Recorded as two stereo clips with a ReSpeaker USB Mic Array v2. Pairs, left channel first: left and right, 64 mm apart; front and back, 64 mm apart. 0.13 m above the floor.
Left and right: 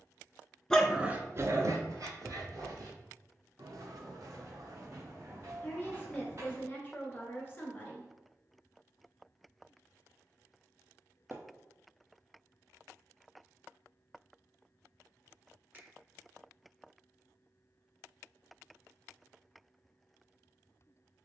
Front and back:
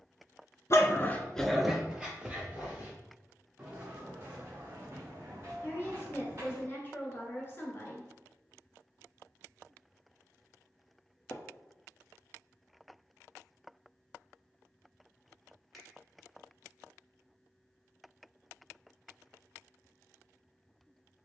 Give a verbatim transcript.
Harriet Smith was the natural daughter of somebody.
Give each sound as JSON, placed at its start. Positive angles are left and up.
{"t": 0.7, "sound": "a dog barking", "azimuth_deg": 15, "distance_m": 0.6}
{"t": 3.6, "sound": "footsteps", "azimuth_deg": -110, "distance_m": 0.9}
{"t": 5.6, "sound": "a woman speaking", "azimuth_deg": 40, "distance_m": 1.4}
{"t": 11.3, "sound": "a splash", "azimuth_deg": -40, "distance_m": 0.7}
{"t": 15.7, "sound": "a finger snap", "azimuth_deg": -85, "distance_m": 0.9}